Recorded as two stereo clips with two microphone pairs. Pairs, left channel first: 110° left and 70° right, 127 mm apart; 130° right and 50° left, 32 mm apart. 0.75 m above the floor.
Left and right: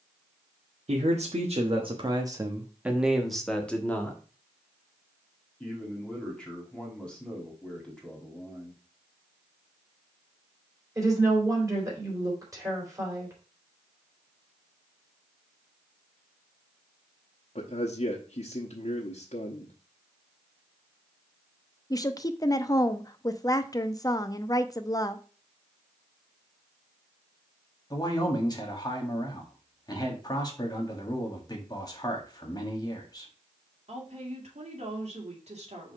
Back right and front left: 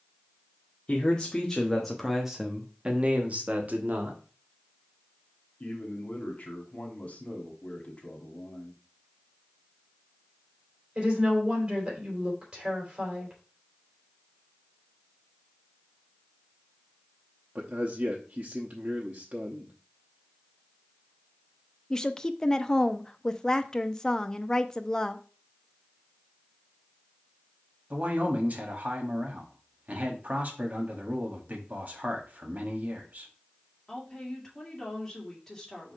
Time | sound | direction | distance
0.9 | a man speaking | 75° right | 1.3 m
5.6 | a man speaking | 165° right | 1.8 m
10.9 | a woman speaking | 5° right | 3.5 m
17.6 | a man speaking | 90° left | 1.0 m
21.9 | a woman speaking | 170° left | 0.6 m
27.9 | a man speaking | 60° left | 1.6 m
33.9 | a woman speaking | 55° right | 2.5 m